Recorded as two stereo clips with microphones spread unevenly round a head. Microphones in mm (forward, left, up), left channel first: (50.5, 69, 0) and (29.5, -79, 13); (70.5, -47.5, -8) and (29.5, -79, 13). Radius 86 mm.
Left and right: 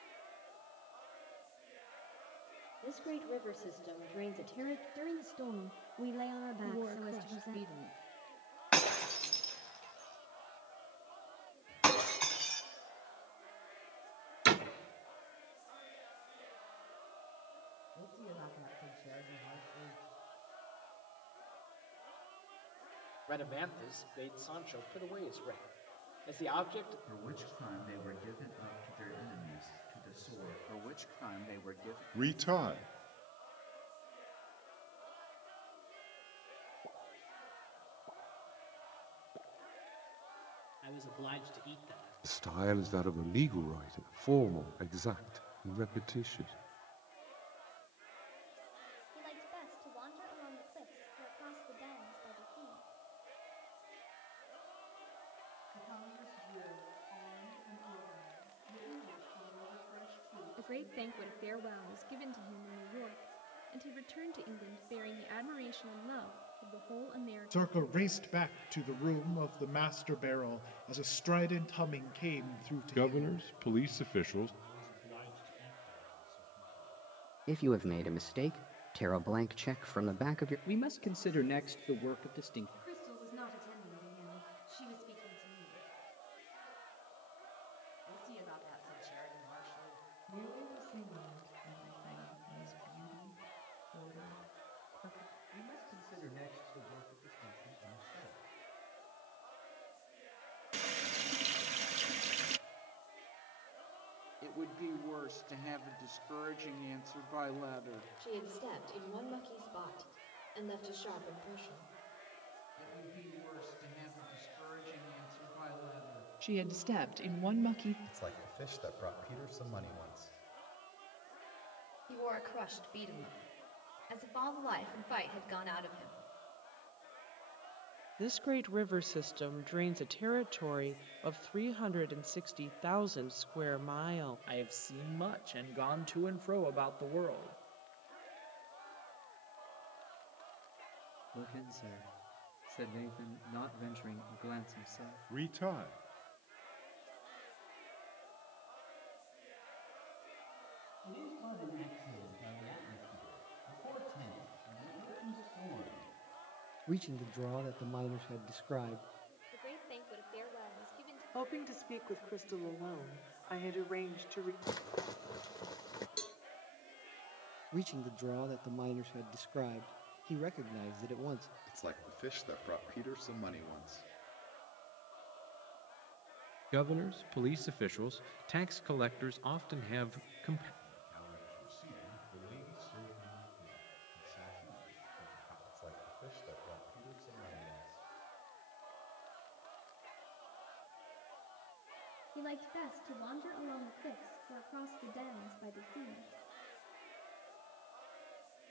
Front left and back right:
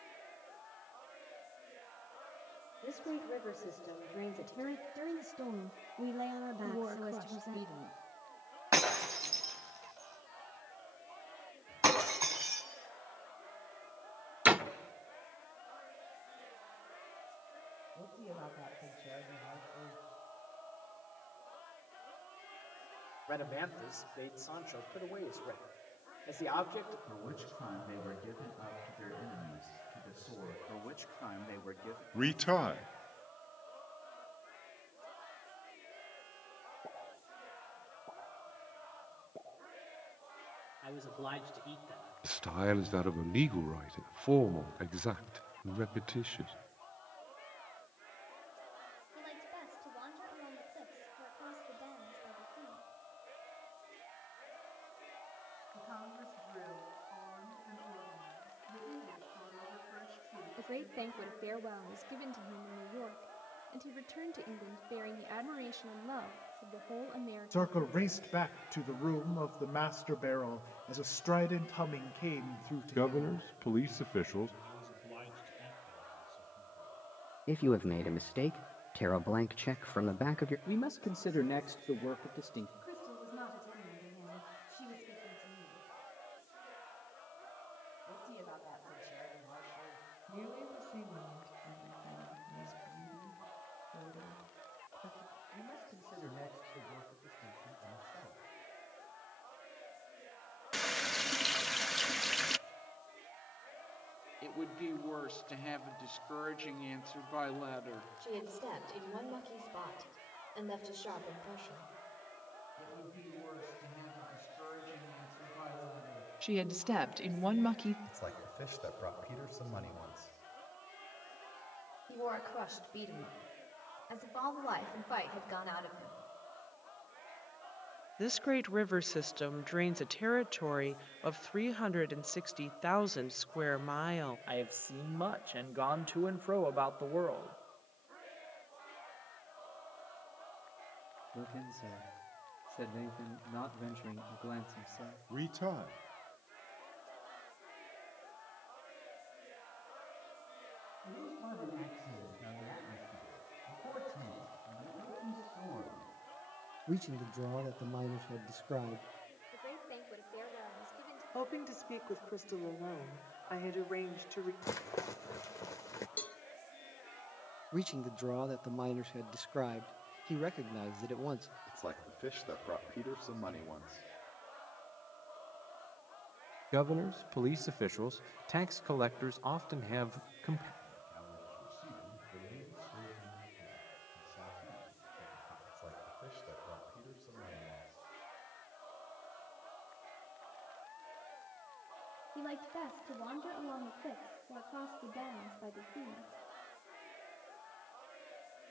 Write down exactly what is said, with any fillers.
This great river system drains a territory. During the storm, we lay on our backs War so as to present. We'll see about that, said Sheridan harshly. Rhadamanthus bade Sancho put away his ring, as the object for which crime they were given up to their enemies, to the sword, for which crime they were given. Retie. I was obliged to eat that. The style is that of a legal writer, formal, exact, and repetitious. He liked best to wander along the cliffs or across the dens by the sea. The Congress drilled, armed, and organized. The English brought over fresh troops. A great banquet of farewell was given to him in New York, and he returned to England bearing the admiration and love of the whole American. Sarka raced back to the room of the master barrel as a strident humming came through to governors, him. Police officials. If you have made a mistake, tear a blank check from the back of your... We must consider next the work of distinct... Crystal was not attending to him. She was speaking to me. We'll see about that, said Sheridan harshly. Nearly the same moment, everything was beauty, order, perfect. We must consider next the work of distinction in itself. It would be worse to have a discouraging answer by letter. She had stepped in one mucky spot and left a sharp impression. It would be worse to have a discouraging answer by letter. She had stepped in one mucky... It's like the fish that brought Peter some money once. He wore a crushed beat-em-up, as if all the life and fight had gone out of him. This great river system drains a territory of three hundred sixty thousand square miles. I have seen much and gone to and fro about the world. Look in, sir, said Nathan, not venturing a glance himself. Retie. It is but an accident of the atmosphere, a portent of an approaching storm. Reaching the draw that the miners had described. The great banquet of farewell was given to... Hoping to speak with Crystal alone, I had arranged to re... Reaching the draw that the miners had described, he recognized it at once. It's like the fish that brought Peter some money once. Governors, police officials, tax collectors often have compa- It's like the fish that brought Peter some money once. He liked best to wander along the cliffs or across the dens by the sea.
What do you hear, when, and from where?
2.8 s a woman speaking: 35° left, 3.5 m; by 4.8 s 40° left, 2 m
5.0 s a woman speaking: 160° right, 0.9 m
6.6 s a woman speaking: 145° right, 1.0 m
8.7 s breaking glass: 165° left, 3.5 m
14.4 s a door slam: 85° right, 1.7 m
17.9 s a woman speaking: 120° left, 4.5 m
23.3 s a man speaking: 25° left, 3.5 m
27.1 s a man speaking: 110° left, 7 m
30.7 s a man speaking: 15° left, 2.5 m
32.1 s a man speaking: 35° right, 1.1 m
36.8 s a pop: 100° left, 5 m
40.8 s a man speaking: 130° left, 2.5 m
42.2 s a man speaking: 45° right, 0.7 m
49.1 s a woman speaking: 175° left, 2 m
55.7 s a woman speaking: 145° left, 9 m
60.6 s a woman speaking: 130° right, 1.3 m
67.5 s a man speaking: 60° left, 1.3 m
73.0 s a man speaking: 60° left, 0.8 m
74.6 s a man speaking: 150° left, 7 m
77.5 s a man speaking: 10° right, 0.5 m
80.7 s a man speaking: 55° left, 0.8 m
82.8 s a woman speaking: 90° left, 9.5 m
88.1 s a woman speaking: 90° left, 7 m
90.3 s a woman speaking: 155° left, 6 m
91.6 s a woman speaking: 50° left, 6 m
95.5 s a man speaking: 75° left, 6 m
100.7 s a running tap: 55° right, 0.7 m
104.4 s a woman speaking: 25° right, 2 m
108.2 s a woman speaking: 145° left, 4.5 m
112.8 s a woman speaking: 85° left, 8.5 m
116.4 s a woman speaking: 60° right, 1.8 m
118.0 s a man speaking: 25° left, 4.5 m
122.1 s a woman speaking: 55° left, 4 m
128.2 s a woman speaking: 40° right, 0.7 m
134.5 s a man speaking: 80° right, 1.1 m
141.3 s a man speaking: 80° left, 1.8 m
145.3 s a man speaking: straight behind, 0.8 m
151.0 s a man speaking: 40° left, 8 m
156.9 s a man speaking: 175° left, 0.9 m
159.5 s a woman speaking: 30° left, 3.5 m
161.3 s a woman speaking: 5° left, 3 m
164.6 s a rattle: 20° left, 1.1 m
166.2 s a cowbell: straight ahead, 0.8 m
167.7 s a man speaking: 55° right, 0.6 m
171.7 s a man speaking: 100° left, 2.5 m
176.7 s a man speaking: 120° right, 0.7 m
180.8 s a man speaking: 90° left, 8 m
185.7 s a man speaking: 155° left, 4 m
192.3 s a woman speaking: 105° left, 3 m